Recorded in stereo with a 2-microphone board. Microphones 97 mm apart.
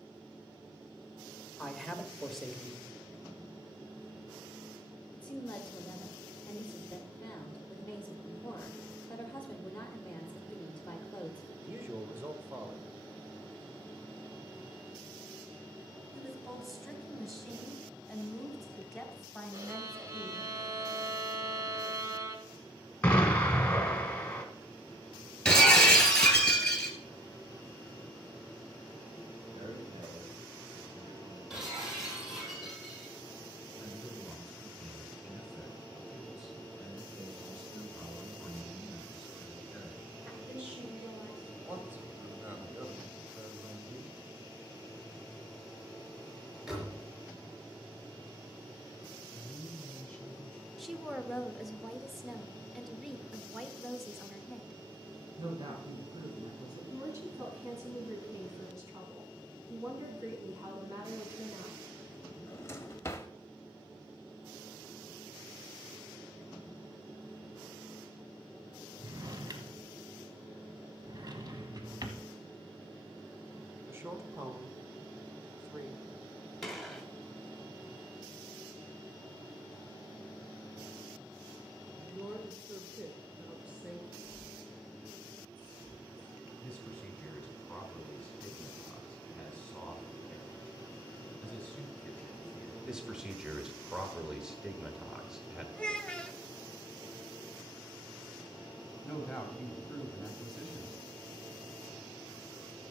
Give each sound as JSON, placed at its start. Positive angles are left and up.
{"t": 1.6, "sound": "a man speaking", "side_deg": 0, "distance_m": 1.3}
{"t": 5.1, "sound": "a woman speaking", "side_deg": 20, "distance_m": 1.1}
{"t": 11.6, "sound": "a man speaking", "side_deg": -25, "distance_m": 1.1}
{"t": 16.1, "sound": "a woman speaking", "side_deg": 0, "distance_m": 2.5}
{"t": 19.5, "sound": "a violin", "side_deg": -40, "distance_m": 1.0}
{"t": 23.0, "sound": "an explosion", "side_deg": 15, "distance_m": 1.4}
{"t": 25.4, "sound": "breaking glass", "side_deg": 5, "distance_m": 2.5}
{"t": 29.5, "sound": "a man speaking", "side_deg": -65, "distance_m": 2.5}
{"t": 31.5, "sound": "breaking glass", "side_deg": -5, "distance_m": 5.5}
{"t": 33.8, "sound": "a man speaking", "side_deg": 0, "distance_m": 4.0}
{"t": 40.2, "sound": "a woman speaking", "side_deg": -10, "distance_m": 3.0}
{"t": 41.6, "sound": "a man speaking", "side_deg": -20, "distance_m": 2.0}
{"t": 46.7, "sound": "a door slam", "side_deg": -5, "distance_m": 4.5}
{"t": 49.3, "sound": "a man speaking", "side_deg": 10, "distance_m": 3.5}
{"t": 50.8, "sound": "a woman speaking", "side_deg": 0, "distance_m": 0.8}
{"t": 55.4, "sound": "a man speaking", "side_deg": -50, "distance_m": 4.0}
{"t": 56.9, "sound": "a woman speaking", "side_deg": -35, "distance_m": 3.0}
{"t": 62.5, "sound": "a drawer", "side_deg": 30, "distance_m": 0.7}
{"t": 69.0, "sound": "a drawer", "side_deg": -45, "distance_m": 1.2}
{"t": 73.9, "sound": "a woman speaking", "side_deg": -30, "distance_m": 1.1}
{"t": 76.6, "sound": "a gunshot", "side_deg": 5, "distance_m": 2.0}
{"t": 82.0, "sound": "a woman speaking", "side_deg": -15, "distance_m": 1.2}
{"t": 84.2, "sound": "a cough", "side_deg": -55, "distance_m": 5.5}
{"t": 86.6, "sound": "a man speaking", "side_deg": 5, "distance_m": 3.0}
{"t": 92.8, "sound": "a man speaking", "side_deg": -5, "distance_m": 1.2}
{"t": 95.7, "sound": "a child speaking", "side_deg": 10, "distance_m": 0.9}
{"t": 99.0, "sound": "a man speaking", "side_deg": 0, "distance_m": 2.0}